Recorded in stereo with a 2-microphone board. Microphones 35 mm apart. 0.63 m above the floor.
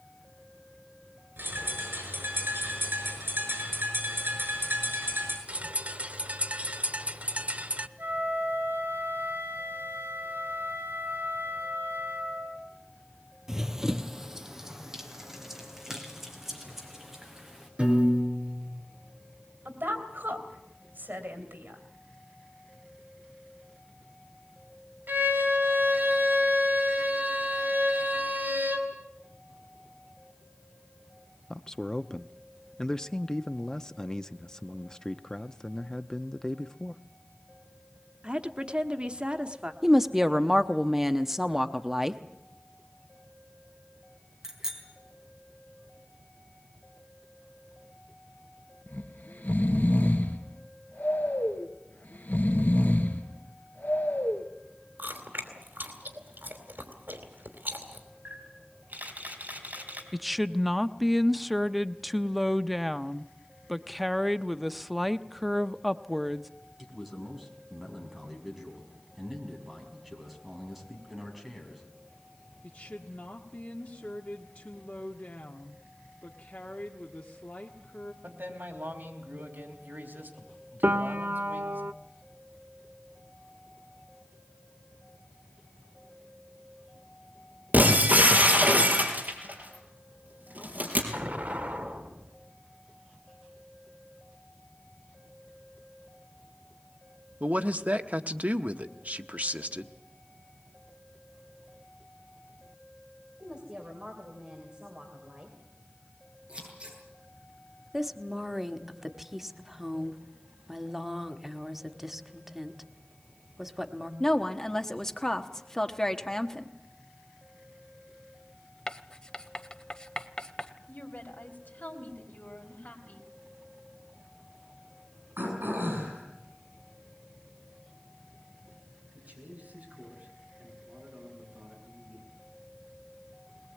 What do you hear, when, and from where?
1.4 s a bird: 85° right, 7 m
5.5 s a bird: 40° right (ahead or behind), 0.6 m
8.0 s a flute: 70° right (ahead or behind), 6.5 m
13.5 s running footsteps: 15° right (ahead or behind), 0.8 m; by 17.7 s 10° right (ahead or behind), 3.5 m
17.8 s a piano: 35° right (ahead or behind), 4.5 m
19.6 s a woman speaking: 70° right (ahead or behind), 3 m
25.1 s a violin: 75° right (ahead or behind), 3.5 m
31.5 s a man speaking: 20° left (ahead or behind), 0.5 m
38.2 s a woman speaking: 30° right (ahead or behind), 1.1 m
39.8 s a woman speaking: 10° right (ahead or behind), 0.7 m
44.4 s a bicycle bell: 15° right (ahead or behind), 3.5 m
48.9 s snoring: 70° left (ahead or behind), 2 m
55.0 s chewing: 75° right (ahead or behind), 3 m
58.2 s a camera shutter: 60° right (ahead or behind), 3.5 m
60.1 s a woman speaking: centre (ahead or behind), 0.6 m
66.8 s a man speaking: 5° right (ahead or behind), 4.5 m
72.6 s a woman speaking: 55° left (ahead or behind), 1.3 m
78.2 s a man speaking: 75° right (ahead or behind), 3 m
80.8 s a piano: 70° right (ahead or behind), 0.5 m
87.7 s breaking glass: 60° right (ahead or behind), 4 m
91.1 s an explosion: 55° right (ahead or behind), 1.5 m
97.4 s a man speaking: 50° right (ahead or behind), 1.0 m
103.4 s a woman speaking: 30° right (ahead or behind), 3 m
106.5 s scissors: 35° right (ahead or behind), 8.5 m
107.9 s a woman speaking: 5° right (ahead or behind), 1.2 m
114.2 s a woman speaking: 15° left (ahead or behind), 1.2 m
118.9 s writing: 25° left (ahead or behind), 0.8 m
120.9 s a woman speaking: 60° left (ahead or behind), 3 m
125.4 s throat clearing: 80° right, 8 m
129.1 s a man speaking: 50° right (ahead or behind), 7.5 m